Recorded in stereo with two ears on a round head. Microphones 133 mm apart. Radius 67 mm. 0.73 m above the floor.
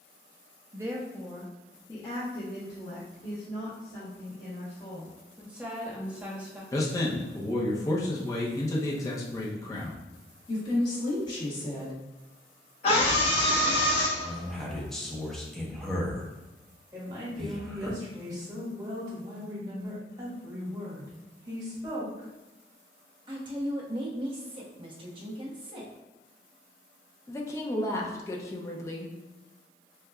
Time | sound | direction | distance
0.7 | a woman speaking | 25° right (ahead or behind) | 0.5 m
5.4 | a woman speaking | 10° right (ahead or behind) | 1.1 m
6.7 | a man speaking | 20° left (ahead or behind) | 0.7 m
10.5 | a woman speaking | 30° left (ahead or behind) | 1.2 m
12.8 | a scream | 40° left (ahead or behind) | 1.0 m
14.2 | a man speaking | 5° left (ahead or behind) | 0.7 m
16.9 | a woman speaking | 25° right (ahead or behind) | 1.5 m
23.3 | a woman speaking | 35° right (ahead or behind) | 0.9 m
27.3 | a woman speaking | 20° left (ahead or behind) | 0.6 m